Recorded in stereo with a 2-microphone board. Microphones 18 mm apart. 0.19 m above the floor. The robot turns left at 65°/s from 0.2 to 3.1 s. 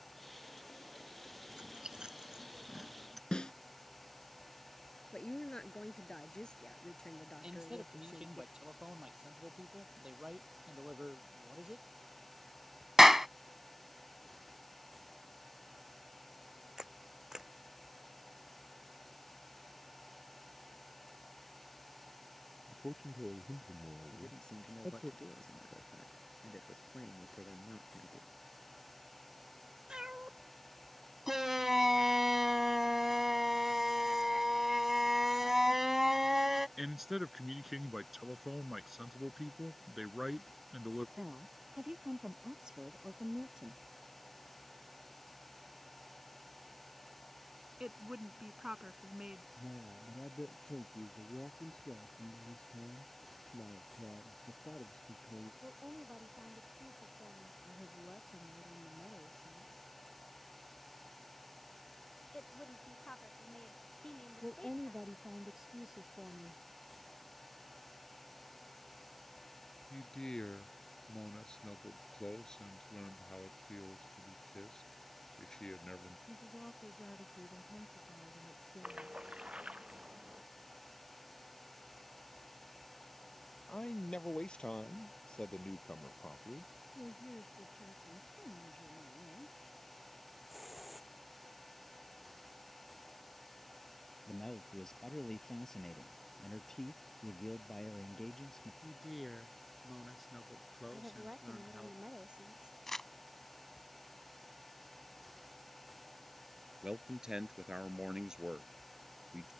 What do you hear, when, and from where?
1.5 s chewing: 60° right (ahead or behind); by 3.2 s 10° left (ahead or behind)
3.3 s a snare drum: 60° left (ahead or behind)
5.1 s a woman speaking: 50° left (ahead or behind)
7.4 s a man speaking: 50° right (ahead or behind)
13.0 s a clap: 15° right (ahead or behind)
16.8 s a camera shutter: 30° right (ahead or behind)
22.7 s a man speaking: 5° left (ahead or behind)
24.1 s a man speaking: 60° left (ahead or behind)
29.9 s a cat meowing: 45° right (ahead or behind)
31.3 s a shout: 15° right (ahead or behind)
36.8 s a man speaking: 5° right (ahead or behind)
41.2 s a woman speaking: 45° right (ahead or behind)
47.8 s a woman speaking: 45° right (ahead or behind)
49.6 s a man speaking: 60° left (ahead or behind)
55.6 s a woman speaking: 80° right
57.6 s a woman speaking: 30° left (ahead or behind)
62.3 s a woman speaking: 45° left (ahead or behind)
64.4 s a woman speaking: 30° right (ahead or behind)
69.9 s a man speaking: 45° left (ahead or behind)
76.3 s a woman speaking: 35° left (ahead or behind)
78.8 s a splash: 85° right
83.7 s a man speaking: 70° left (ahead or behind)
87.0 s a woman speaking: 70° left (ahead or behind)
90.5 s a hiss: 5° right (ahead or behind)
94.3 s a man speaking: 25° left (ahead or behind)
98.8 s a man speaking: centre (ahead or behind)
100.9 s a woman speaking: 80° right
102.9 s crumpling: 25° left (ahead or behind)
106.8 s a man speaking: 40° right (ahead or behind)